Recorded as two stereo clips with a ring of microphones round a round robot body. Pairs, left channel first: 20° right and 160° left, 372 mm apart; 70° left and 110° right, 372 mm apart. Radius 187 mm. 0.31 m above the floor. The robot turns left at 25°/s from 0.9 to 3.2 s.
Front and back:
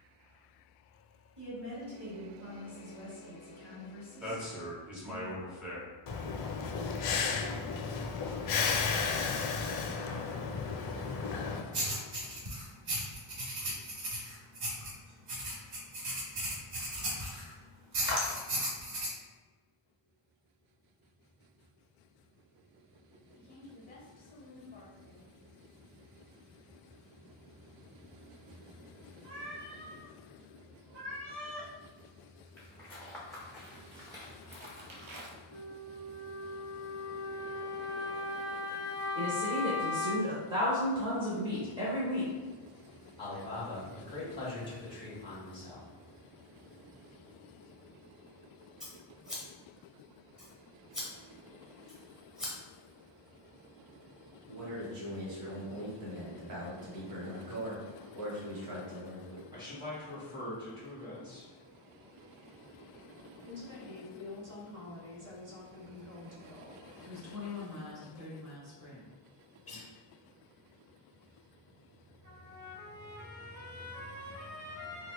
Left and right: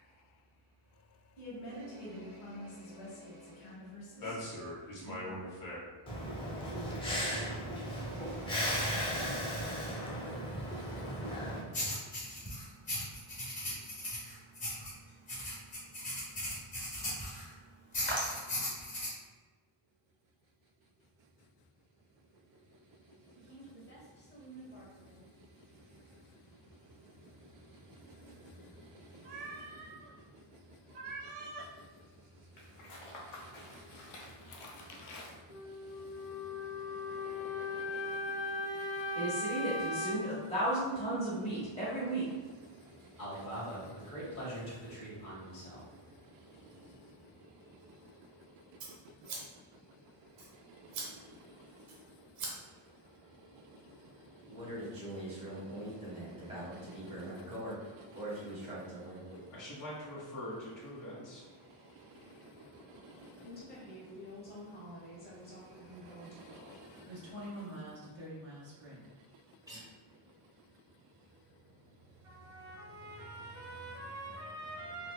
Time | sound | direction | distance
1.4 | a woman speaking | 105° left | 1.7 m
4.2 | a man speaking | 70° left | 1.6 m
6.1 | breathing | 5° right | 0.5 m
11.7 | writing | 135° left | 1.2 m
18.1 | a clap | 25° left | 1.0 m
23.3 | a woman speaking | 25° left | 1.0 m
29.2 | a cat meowing | 145° right | 0.9 m
32.6 | footsteps | 60° left | 1.8 m
35.5 | a flute | 60° left | 0.5 m
39.1 | a woman speaking | 105° left | 0.9 m
43.2 | a man speaking | 50° left | 1.7 m
48.8 | scissors | 115° right | 1.0 m
54.5 | a man speaking | 175° left | 1.5 m
59.5 | a man speaking | 80° left | 1.5 m
63.4 | a woman speaking | 125° left | 1.2 m
67.0 | a woman speaking | 160° right | 1.6 m
69.7 | a guitar | 50° right | 0.7 m
72.2 | a trumpet | 170° left | 1.1 m